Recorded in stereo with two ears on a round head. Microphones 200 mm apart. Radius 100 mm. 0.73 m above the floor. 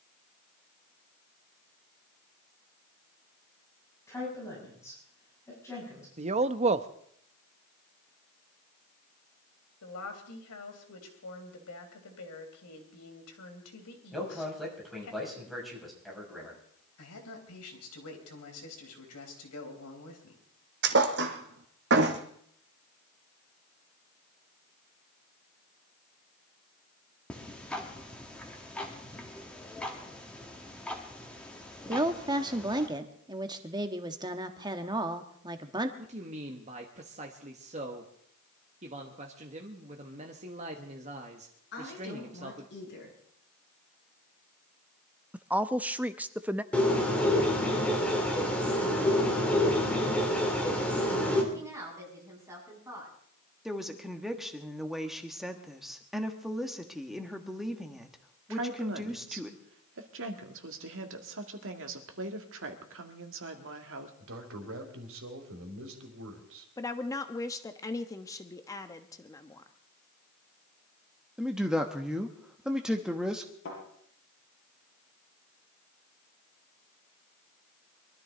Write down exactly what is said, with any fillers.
The Old Wolf. The lofty house which formed the back of the barricade being turned to the east. No conflict between vice and virtue was ever grimmer. I had not patience to wait till my sisters were dressed to go along with me. The old-fashioned blanket, in which the baby was done up head and all, like a bun- What do you mean by precisely so? Yvonne questioned him, with a menacing light in his eyes, restraining I don't himself want with either. With awful shrieks, the fanatic. He now busied himself in thought. There was a conviction in the way she said this, and a felicity in her believing it, which conduced to it. If Jenkins was to hint at such a thing as a plate of tripe coming inside my house. The doctor wrapped himself in a mist of words. But I would not wish that anything should be added to the memoir. Let me do that for you. Let me take the risk.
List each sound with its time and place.
4.1 s a woman speaking: 15° left (ahead or behind), 7 m
6.2 s a man speaking: 30° right (ahead or behind), 0.6 m
9.8 s a woman speaking: 75° left (ahead or behind), 3 m
14.1 s a man speaking: centre (ahead or behind), 5.5 m
17.0 s a man speaking: 75° left (ahead or behind), 4 m
20.8 s a thud: 50° right (ahead or behind), 1.7 m
27.3 s ticking: 5° left (ahead or behind), 1.9 m
31.9 s a woman speaking: 20° right (ahead or behind), 1.2 m
36.0 s a man speaking: 30° right (ahead or behind), 1.2 m
41.7 s a woman speaking: 55° left (ahead or behind), 7.5 m
45.3 s a woman speaking: 5° right (ahead or behind), 0.5 m
46.7 s a bird: 5° left (ahead or behind), 3 m
51.5 s a woman speaking: 15° right (ahead or behind), 8 m
53.6 s a woman speaking: centre (ahead or behind), 1.4 m
58.5 s a woman speaking: 60° right (ahead or behind), 1.9 m
64.2 s a man speaking: 65° right (ahead or behind), 3 m
66.8 s a woman speaking: 15° left (ahead or behind), 1.1 m
71.4 s a man speaking: 5° right (ahead or behind), 1.0 m
73.7 s a thud: 55° left (ahead or behind), 7 m